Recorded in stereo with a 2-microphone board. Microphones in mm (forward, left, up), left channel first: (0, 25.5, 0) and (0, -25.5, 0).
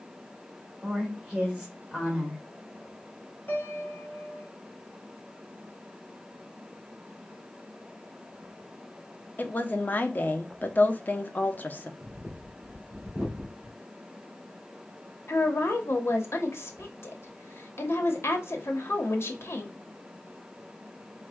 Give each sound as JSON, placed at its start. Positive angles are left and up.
{"t": 0.8, "sound": "a woman speaking", "side_deg": -20, "distance_m": 1.8}
{"t": 3.5, "sound": "a piano", "side_deg": 40, "distance_m": 1.3}
{"t": 9.4, "sound": "a woman speaking", "side_deg": 35, "distance_m": 0.6}
{"t": 12.0, "sound": "breathing", "side_deg": -30, "distance_m": 1.7}
{"t": 15.3, "sound": "a woman speaking", "side_deg": 55, "distance_m": 1.0}